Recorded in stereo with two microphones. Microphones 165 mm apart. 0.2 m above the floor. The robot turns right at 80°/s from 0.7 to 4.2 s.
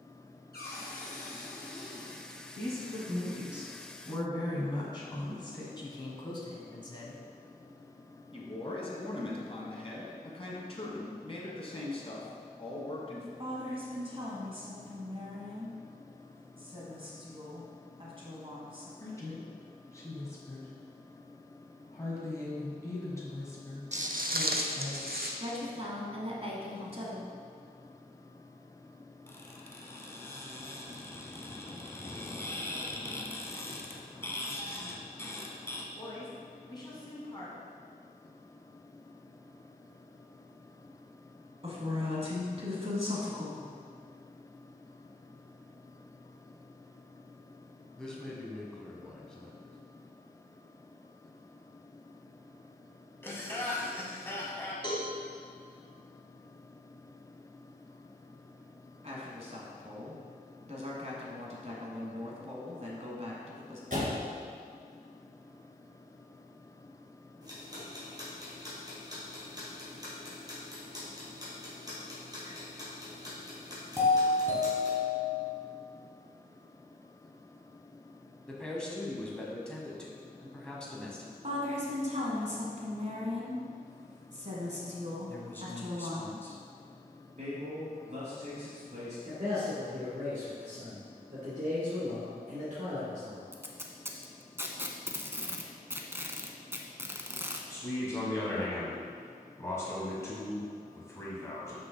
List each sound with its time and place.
0.5 s a cupboard door: 90° left, 2.0 m; by 2.2 s 145° right, 2.0 m
2.5 s a woman speaking: 90° right, 1.9 m; by 5.7 s 45° left, 1.9 m
5.8 s a man speaking: 30° left (ahead or behind), 1.2 m
8.3 s a man speaking: 35° left (ahead or behind), 1.4 m
13.4 s a woman speaking: 35° right (ahead or behind), 1.7 m
19.0 s a woman speaking: 20° left (ahead or behind), 1.5 m
23.9 s footsteps: 50° right (ahead or behind), 0.5 m; by 25.3 s 70° right (ahead or behind), 0.9 m
25.4 s a woman speaking: 40° right (ahead or behind), 1.4 m
29.3 s a squeak: 15° left (ahead or behind), 0.7 m
36.0 s a woman speaking: 25° left (ahead or behind), 2.0 m
41.6 s a woman speaking: 45° right (ahead or behind), 1.6 m
48.0 s a man speaking: 5° left (ahead or behind), 1.1 m
53.2 s laughter: 15° left (ahead or behind), 1.2 m
54.8 s a cowbell: 30° left (ahead or behind), 1.2 m
59.0 s a man speaking: 45° right (ahead or behind), 1.4 m
63.9 s a door slam: 55° right (ahead or behind), 2.5 m
67.4 s ticking: 25° right (ahead or behind), 2.5 m
74.0 s a doorbell: 15° right (ahead or behind), 1.7 m
78.5 s a man speaking: 5° left (ahead or behind), 1.1 m
81.4 s a woman speaking: 45° right (ahead or behind), 1.5 m
85.3 s a man speaking: 15° left (ahead or behind), 1.0 m
87.4 s a man speaking: 50° right (ahead or behind), 1.7 m
89.2 s a man speaking: 60° right (ahead or behind), 2 m
93.5 s tape being pulled: 15° right (ahead or behind), 0.6 m
97.7 s a man speaking: 20° left (ahead or behind), 1.5 m